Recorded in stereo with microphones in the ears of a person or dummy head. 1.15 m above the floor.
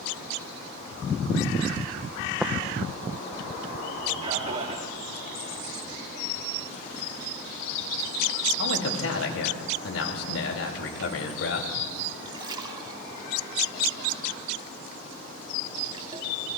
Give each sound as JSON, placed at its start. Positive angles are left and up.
{"t": 2.4, "sound": "tapping", "side_deg": -10, "distance_m": 0.5}
{"t": 4.2, "sound": "a man speaking", "side_deg": -40, "distance_m": 1.7}
{"t": 8.6, "sound": "a man speaking", "side_deg": 70, "distance_m": 2.5}
{"t": 12.2, "sound": "a splash", "side_deg": -20, "distance_m": 1.1}